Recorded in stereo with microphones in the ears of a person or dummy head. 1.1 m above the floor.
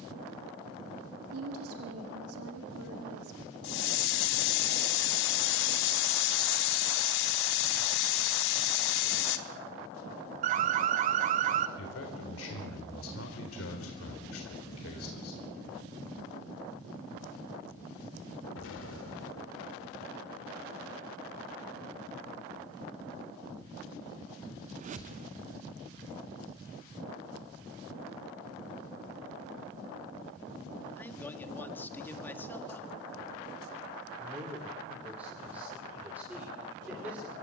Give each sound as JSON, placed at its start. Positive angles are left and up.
{"t": 1.3, "sound": "a woman speaking", "side_deg": -85, "distance_m": 1.9}
{"t": 3.6, "sound": "a hiss", "side_deg": 65, "distance_m": 1.3}
{"t": 10.4, "sound": "an alarm", "side_deg": -40, "distance_m": 0.9}
{"t": 11.8, "sound": "a man speaking", "side_deg": 75, "distance_m": 4.0}
{"t": 18.5, "sound": "an explosion", "side_deg": 85, "distance_m": 2.0}
{"t": 24.8, "sound": "a whoosh", "side_deg": -35, "distance_m": 0.8}
{"t": 31.0, "sound": "a man speaking", "side_deg": 15, "distance_m": 1.8}
{"t": 34.2, "sound": "a man speaking", "side_deg": -10, "distance_m": 3.0}